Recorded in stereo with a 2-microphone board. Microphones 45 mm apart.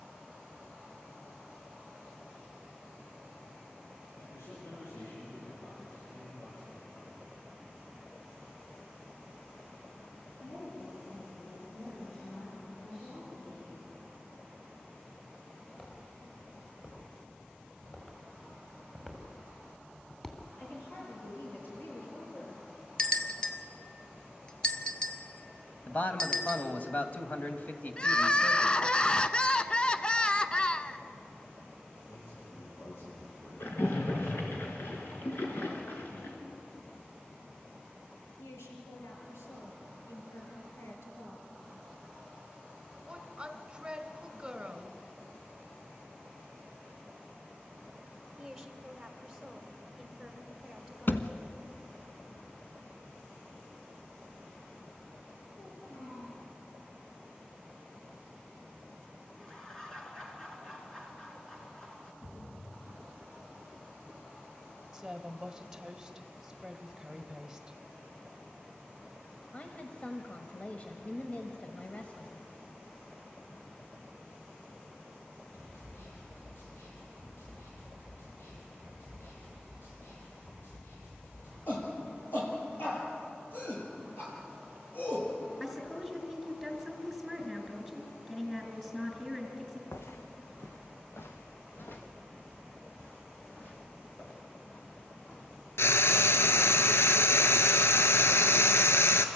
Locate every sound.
4.2 s a man speaking: 80° left, 8 m
10.4 s a woman speaking: 30° left (ahead or behind), 8 m
15.8 s footsteps: 20° left (ahead or behind), 7.5 m; by 20.4 s 5° left (ahead or behind), 3 m
20.6 s a woman speaking: 50° left (ahead or behind), 7 m
23.0 s a bell: 20° left (ahead or behind), 1.3 m
25.9 s a man speaking: 35° left (ahead or behind), 1.5 m
28.0 s crying: 25° left (ahead or behind), 0.6 m
32.1 s a man speaking: 80° left, 8.5 m
33.6 s a splash: 60° left (ahead or behind), 3.5 m
38.4 s a woman speaking: 80° left, 4.5 m
43.1 s a woman speaking: 20° right (ahead or behind), 1.6 m
48.4 s a woman speaking: centre (ahead or behind), 1.4 m
51.1 s a thud: 50° left (ahead or behind), 1.1 m
55.5 s a child speaking: 60° left (ahead or behind), 8 m
59.3 s laughter: 15° left (ahead or behind), 3.5 m
62.2 s a splash: 35° left (ahead or behind), 3 m
64.9 s a woman speaking: 10° right (ahead or behind), 1.3 m
69.5 s a woman speaking: 30° left (ahead or behind), 1.3 m
75.5 s a snare drum: 55° left (ahead or behind), 8 m
81.7 s a shout: 50° left (ahead or behind), 7 m
85.6 s a woman speaking: 5° left (ahead or behind), 3 m
89.9 s footsteps: 65° left (ahead or behind), 1.1 m; by 95.7 s 35° left (ahead or behind), 6.5 m
95.8 s frying: 80° left, 1.3 m